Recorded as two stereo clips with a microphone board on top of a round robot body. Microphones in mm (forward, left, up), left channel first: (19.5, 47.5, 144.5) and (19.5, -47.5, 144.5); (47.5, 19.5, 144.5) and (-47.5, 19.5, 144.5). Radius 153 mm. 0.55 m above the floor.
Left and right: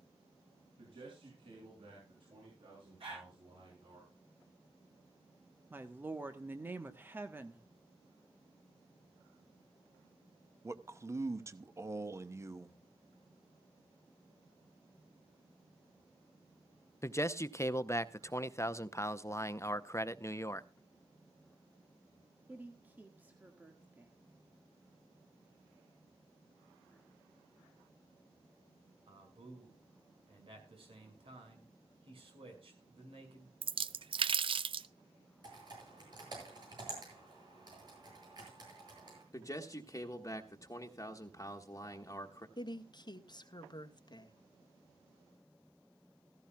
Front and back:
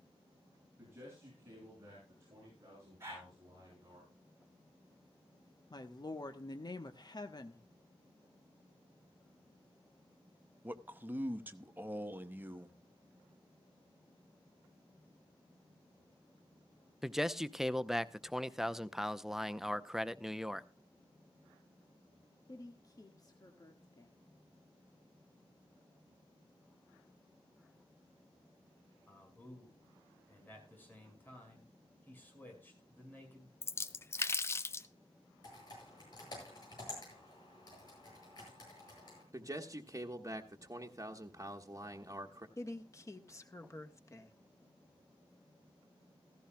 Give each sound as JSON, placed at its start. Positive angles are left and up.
{"t": 0.8, "sound": "a man speaking", "azimuth_deg": -115, "distance_m": 7.0}
{"t": 3.0, "sound": "a dog barking", "azimuth_deg": -115, "distance_m": 8.5}
{"t": 5.7, "sound": "a woman speaking", "azimuth_deg": -25, "distance_m": 1.2}
{"t": 10.6, "sound": "a man speaking", "azimuth_deg": -125, "distance_m": 1.2}
{"t": 17.0, "sound": "a man speaking", "azimuth_deg": 100, "distance_m": 0.9}
{"t": 22.5, "sound": "a woman speaking", "azimuth_deg": -25, "distance_m": 1.7}
{"t": 29.1, "sound": "a man speaking", "azimuth_deg": -70, "distance_m": 5.5}
{"t": 33.6, "sound": "a splash", "azimuth_deg": -65, "distance_m": 0.6}
{"t": 35.4, "sound": "typing on a keyboard", "azimuth_deg": -45, "distance_m": 8.5}
{"t": 39.3, "sound": "a man speaking", "azimuth_deg": 135, "distance_m": 1.3}
{"t": 42.6, "sound": "a woman speaking", "azimuth_deg": 55, "distance_m": 1.7}